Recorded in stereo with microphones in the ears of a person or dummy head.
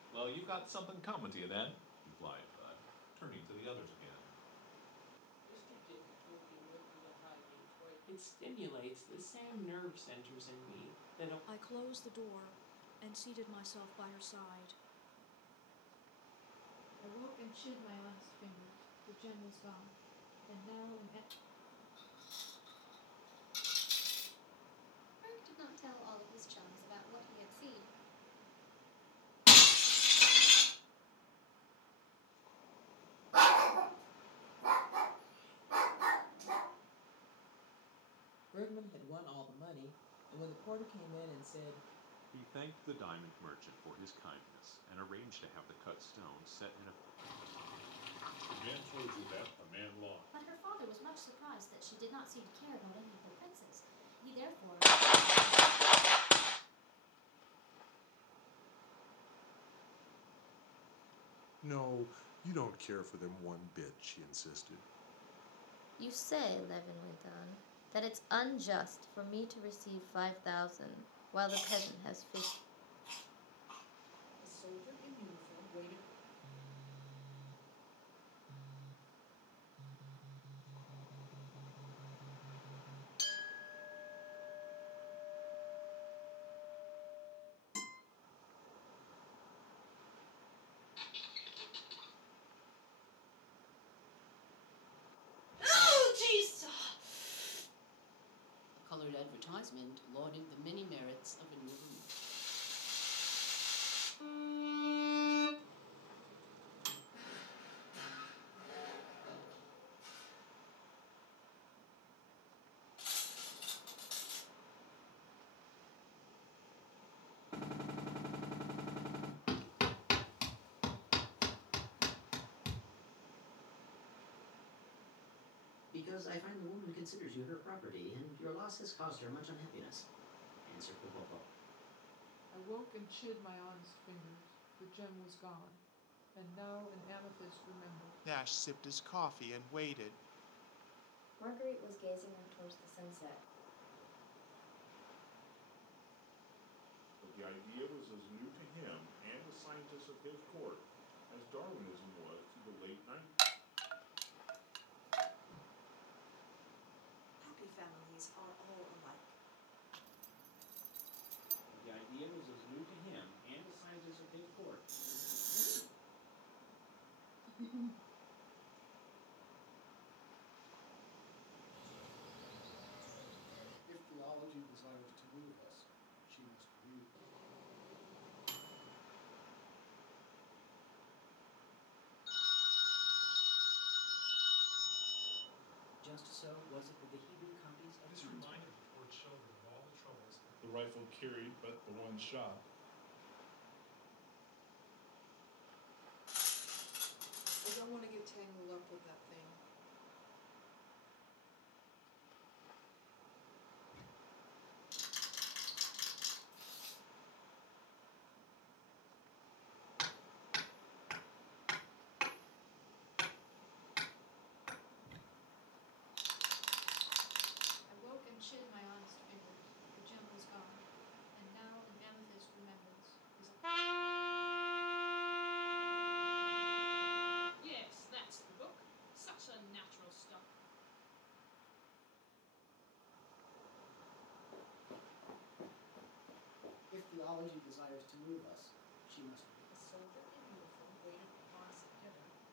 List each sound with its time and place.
0.1 s a man speaking: 20° right (ahead or behind), 2 m; by 4.4 s 85° left, 3.5 m
5.5 s a woman speaking: 40° left (ahead or behind), 6.5 m
8.1 s a woman speaking: 40° left (ahead or behind), 2 m
11.5 s a woman speaking: 45° left (ahead or behind), 1.2 m
17.0 s a woman speaking: 50° left (ahead or behind), 1.7 m
21.3 s a dropped coin: 65° left (ahead or behind), 5 m
25.2 s a woman speaking: 65° left (ahead or behind), 2.5 m
29.5 s breaking glass: 35° left (ahead or behind), 4 m
33.3 s a dog barking: 60° right (ahead or behind), 2 m
38.5 s a woman speaking: 50° left (ahead or behind), 1.2 m
42.3 s a man speaking: 75° right (ahead or behind), 0.6 m
47.2 s boiling: 40° left (ahead or behind), 2.5 m
48.5 s a man speaking: 45° left (ahead or behind), 6.5 m
50.3 s a woman speaking: 55° right (ahead or behind), 2.0 m
54.8 s a whoosh: 5° left (ahead or behind), 0.8 m
61.6 s a man speaking: 70° left (ahead or behind), 0.5 m
66.0 s a woman speaking: 70° left (ahead or behind), 0.8 m
71.5 s chewing: 25° left (ahead or behind), 1.7 m
74.4 s a woman speaking: 40° left (ahead or behind), 5.5 m
76.2 s a phone buzzing: 65° right (ahead or behind), 0.8 m
83.2 s a clink: 25° left (ahead or behind), 2.5 m
87.8 s a guitar: 45° left (ahead or behind), 4.5 m
91.0 s a squeak: 30° left (ahead or behind), 4 m
95.5 s a shout: 5° left (ahead or behind), 3 m
98.8 s a woman speaking: 70° left (ahead or behind), 1.7 m
101.7 s keys jangling: 35° left (ahead or behind), 6.5 m
104.2 s a violin: 85° left, 2.5 m
105.6 s a microwave: 75° right (ahead or behind), 1.5 m
107.1 s a drawer: 45° left (ahead or behind), 0.9 m
113.0 s cutlery clinking: 25° left (ahead or behind), 4 m
117.5 s a gunshot: 10° right (ahead or behind), 4 m
119.5 s hammering: 40° left (ahead or behind), 2.5 m
125.9 s a man speaking: 70° left (ahead or behind), 3.5 m
132.5 s a woman speaking: 25° left (ahead or behind), 1.4 m
138.2 s a man speaking: 70° left (ahead or behind), 0.6 m
141.4 s a woman speaking: 45° left (ahead or behind), 6 m
147.2 s a man speaking: 15° right (ahead or behind), 1.9 m
153.4 s a chime: 75° right (ahead or behind), 0.7 m
155.5 s a whoosh: 45° left (ahead or behind), 6.5 m
157.4 s a woman speaking: 70° left (ahead or behind), 4 m
159.9 s a zipper: 35° right (ahead or behind), 0.5 m
161.7 s a man speaking: 65° left (ahead or behind), 2.5 m
164.9 s a zipper: 80° right, 1.7 m
167.5 s a giggle: 10° right (ahead or behind), 1.6 m
171.7 s a bird: 40° left (ahead or behind), 3 m
173.9 s a man speaking: 55° left (ahead or behind), 3 m
177.2 s a microwave: 25° right (ahead or behind), 1.1 m
182.3 s a phone ringing: 50° left (ahead or behind), 3.5 m
186.0 s a man speaking: 45° left (ahead or behind), 4.5 m
188.1 s a man speaking: 45° left (ahead or behind), 7 m
190.6 s a man speaking: 50° right (ahead or behind), 1.8 m
196.3 s cutlery clinking: 60° left (ahead or behind), 1.3 m
197.6 s a woman speaking: 50° left (ahead or behind), 4.5 m
203.9 s ticking: 65° left (ahead or behind), 5.5 m
206.5 s tearing paper: 40° left (ahead or behind), 1.8 m
210.0 s hammering: centre (ahead or behind), 4.5 m
215.1 s ticking: 25° right (ahead or behind), 0.6 m
217.9 s a woman speaking: 40° left (ahead or behind), 5 m
223.6 s a trumpet: centre (ahead or behind), 0.9 m
227.6 s a woman speaking: 55° left (ahead or behind), 5 m
234.5 s footsteps: 50° left (ahead or behind), 3.5 m; by 236.8 s 70° left (ahead or behind), 4.5 m
236.9 s a man speaking: 85° left, 2.5 m
239.7 s a woman speaking: 55° left (ahead or behind), 7 m